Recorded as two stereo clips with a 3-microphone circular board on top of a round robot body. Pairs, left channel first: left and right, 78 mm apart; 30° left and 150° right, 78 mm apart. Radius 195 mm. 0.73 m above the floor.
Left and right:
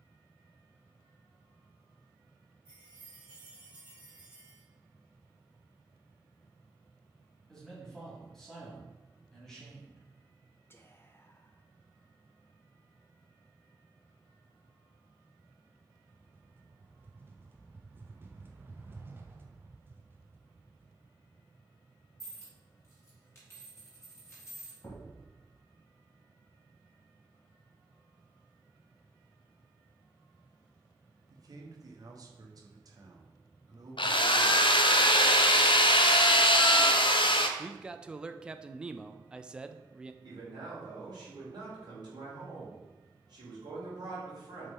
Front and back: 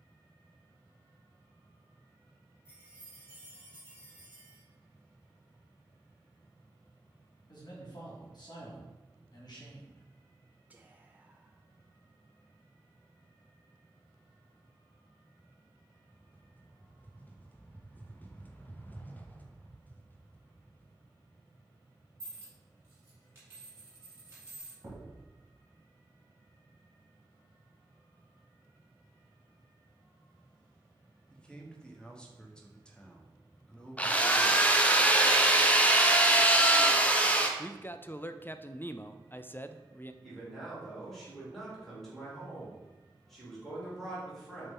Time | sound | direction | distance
2.6 | a chime | 25° right | 3 m
7.5 | a man speaking | straight ahead | 2.5 m
10.7 | whispering | 145° left | 0.6 m
16.1 | a rattle | 35° right | 1.0 m
22.2 | a dropped coin | 150° left | 2 m
24.8 | a thud | 145° left | 1.5 m
31.3 | a man speaking | 50° right | 1.3 m
34.0 | a drill | 105° left | 0.6 m
37.6 | a man speaking | 15° right | 0.6 m
40.2 | a man speaking | 55° right | 3 m